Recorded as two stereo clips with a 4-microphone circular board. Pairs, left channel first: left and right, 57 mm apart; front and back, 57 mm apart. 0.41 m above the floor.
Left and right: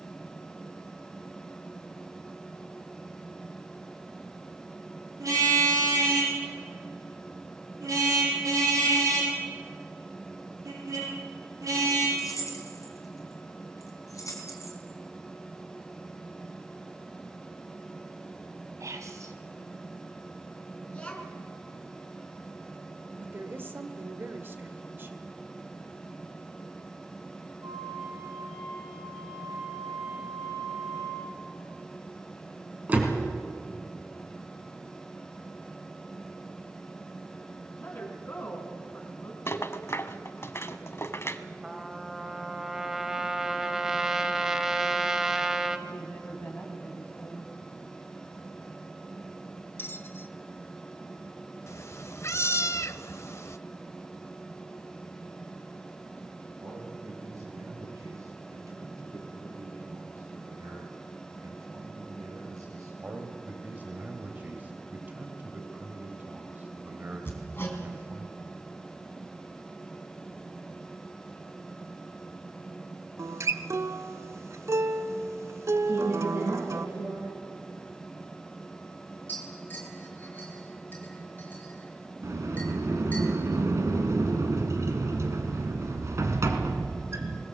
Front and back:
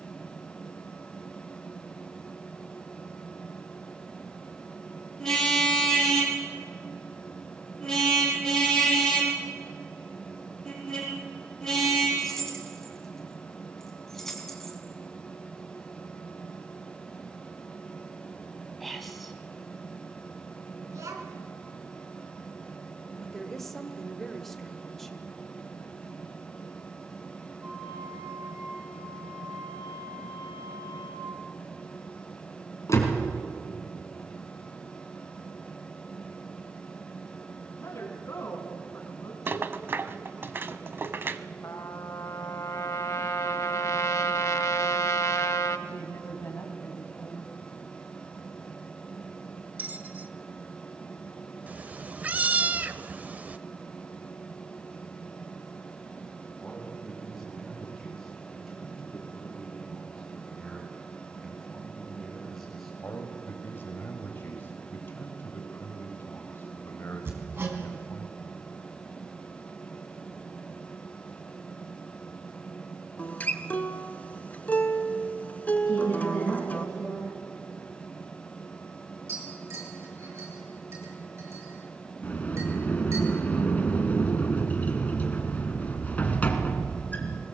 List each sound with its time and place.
5.2 s a car horn: 80° right, 6.5 m
12.2 s keys jangling: 85° left, 3 m
18.8 s whispering: 90° right, 2.5 m
20.9 s a child speaking: 160° left, 3.5 m
23.2 s a woman speaking: 85° right, 1.4 m
27.6 s a flute: 125° right, 9.5 m
32.9 s a door slam: 30° right, 3.5 m
37.8 s a woman speaking: 40° left, 3.5 m
39.5 s a rattle: 130° left, 0.9 m
41.6 s a trumpet: 10° right, 1.2 m
45.9 s a woman speaking: 30° left, 2.5 m
49.8 s a bell: 130° left, 0.9 m
51.7 s a cat meowing: 120° left, 0.5 m
56.6 s a man speaking: 85° right, 7 m
63.0 s a man speaking: 40° right, 2 m
67.2 s hammering: 135° left, 3.5 m
73.2 s a guitar: 60° right, 0.9 m
75.9 s a woman speaking: 85° right, 5 m
79.3 s tapping: 150° left, 7 m
82.2 s a sliding door: 60° right, 1.7 m